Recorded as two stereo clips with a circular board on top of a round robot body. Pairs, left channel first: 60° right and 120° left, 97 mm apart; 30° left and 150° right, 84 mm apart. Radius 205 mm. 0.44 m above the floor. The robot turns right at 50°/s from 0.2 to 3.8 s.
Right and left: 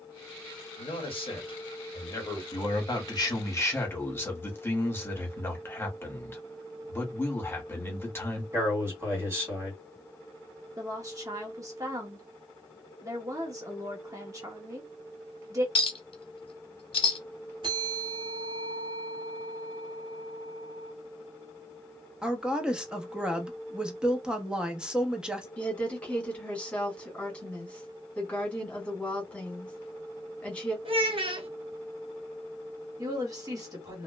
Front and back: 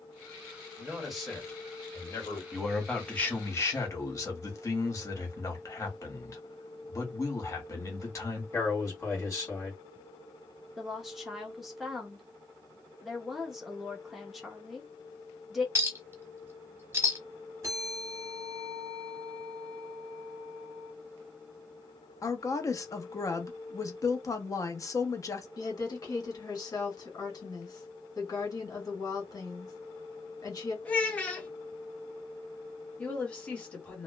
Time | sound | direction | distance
0.8 | a man speaking | 80° right | 1.5 m
2.5 | a man speaking | 70° right | 1.3 m
8.5 | a man speaking | 65° left | 1.8 m
10.8 | a woman speaking | 125° left | 0.9 m
15.8 | a clink | 90° right | 0.8 m
17.6 | a bell | 155° left | 0.8 m
22.2 | a woman speaking | 40° left | 0.9 m
25.6 | a woman speaking | 15° left | 1.6 m
30.9 | a child speaking | 100° left | 1.1 m
33.0 | a woman speaking | 95° left | 1.5 m